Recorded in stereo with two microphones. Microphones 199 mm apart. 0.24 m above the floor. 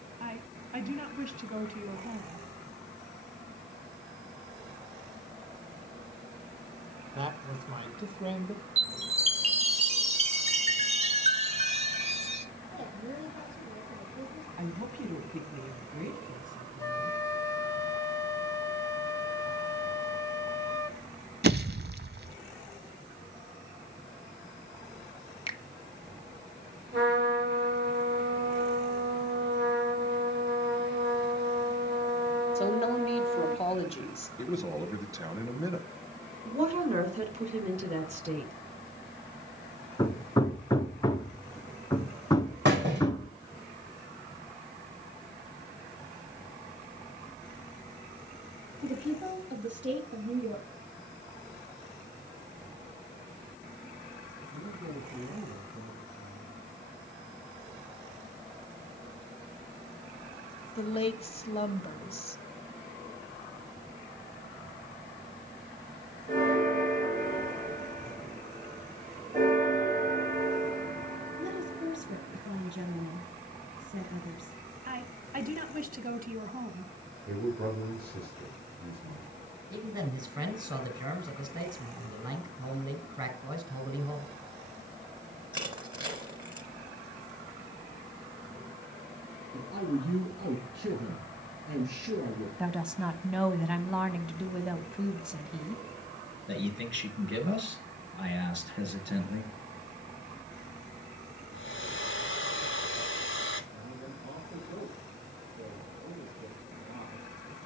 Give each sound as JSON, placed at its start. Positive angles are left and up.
{"t": 0.2, "sound": "a woman speaking", "side_deg": -40, "distance_m": 1.4}
{"t": 7.1, "sound": "a man speaking", "side_deg": -25, "distance_m": 1.7}
{"t": 8.8, "sound": "a chime", "side_deg": -35, "distance_m": 1.3}
{"t": 12.7, "sound": "a woman speaking", "side_deg": -75, "distance_m": 6.5}
{"t": 14.6, "sound": "a woman speaking", "side_deg": -45, "distance_m": 1.9}
{"t": 16.8, "sound": "a flute", "side_deg": 15, "distance_m": 0.7}
{"t": 21.4, "sound": "a pop", "side_deg": -60, "distance_m": 0.6}
{"t": 25.5, "sound": "a finger snap", "side_deg": 25, "distance_m": 1.0}
{"t": 26.9, "sound": "a trumpet", "side_deg": -65, "distance_m": 6.0}
{"t": 32.5, "sound": "a woman speaking", "side_deg": 30, "distance_m": 1.3}
{"t": 34.4, "sound": "a man speaking", "side_deg": -15, "distance_m": 1.3}
{"t": 36.5, "sound": "a woman speaking", "side_deg": -35, "distance_m": 2.5}
{"t": 40.0, "sound": "hammering", "side_deg": 20, "distance_m": 0.7}
{"t": 42.6, "sound": "a squeak", "side_deg": -60, "distance_m": 4.0}
{"t": 48.8, "sound": "a woman speaking", "side_deg": -70, "distance_m": 4.5}
{"t": 54.5, "sound": "a man speaking", "side_deg": -45, "distance_m": 5.0}
{"t": 60.8, "sound": "a woman speaking", "side_deg": 30, "distance_m": 1.1}
{"t": 66.3, "sound": "a bell", "side_deg": -45, "distance_m": 4.0}
{"t": 71.4, "sound": "a woman speaking", "side_deg": -65, "distance_m": 4.0}
{"t": 74.8, "sound": "a woman speaking", "side_deg": -45, "distance_m": 1.6}
{"t": 77.3, "sound": "a man speaking", "side_deg": -50, "distance_m": 5.0}
{"t": 79.7, "sound": "a man speaking", "side_deg": -20, "distance_m": 4.0}
{"t": 85.5, "sound": "crushing", "side_deg": -20, "distance_m": 4.0}
{"t": 89.5, "sound": "a man speaking", "side_deg": -65, "distance_m": 3.0}
{"t": 92.6, "sound": "a woman speaking", "side_deg": -5, "distance_m": 1.2}
{"t": 96.5, "sound": "a man speaking", "side_deg": -65, "distance_m": 4.0}
{"t": 101.5, "sound": "a hair dryer", "side_deg": 85, "distance_m": 1.3}
{"t": 103.7, "sound": "a man speaking", "side_deg": -75, "distance_m": 7.0}